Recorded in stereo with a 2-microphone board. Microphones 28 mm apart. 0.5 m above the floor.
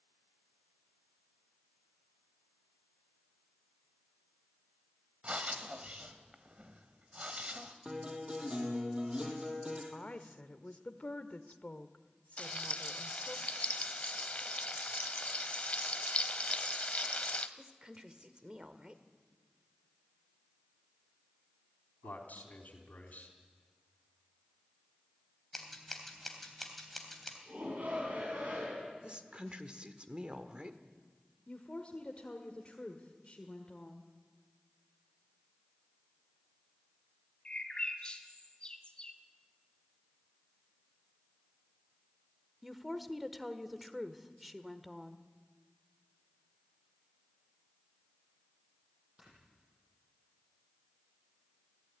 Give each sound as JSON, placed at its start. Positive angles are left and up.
{"t": 5.2, "sound": "breathing", "side_deg": -45, "distance_m": 1.6}
{"t": 7.8, "sound": "a guitar", "side_deg": -35, "distance_m": 4.5}
{"t": 9.9, "sound": "a woman speaking", "side_deg": 55, "distance_m": 1.1}
{"t": 12.4, "sound": "frying", "side_deg": 45, "distance_m": 0.9}
{"t": 17.6, "sound": "a woman speaking", "side_deg": -30, "distance_m": 1.6}
{"t": 22.0, "sound": "a man speaking", "side_deg": 70, "distance_m": 3.5}
{"t": 25.5, "sound": "scissors", "side_deg": 5, "distance_m": 3.5}
{"t": 27.5, "sound": "a shout", "side_deg": -65, "distance_m": 5.0}
{"t": 29.0, "sound": "a woman speaking", "side_deg": -35, "distance_m": 1.5}
{"t": 31.5, "sound": "a woman speaking", "side_deg": 40, "distance_m": 1.5}
{"t": 37.5, "sound": "a bird", "side_deg": 30, "distance_m": 2.0}
{"t": 42.6, "sound": "a woman speaking", "side_deg": -5, "distance_m": 1.4}
{"t": 49.2, "sound": "snoring", "side_deg": -30, "distance_m": 9.5}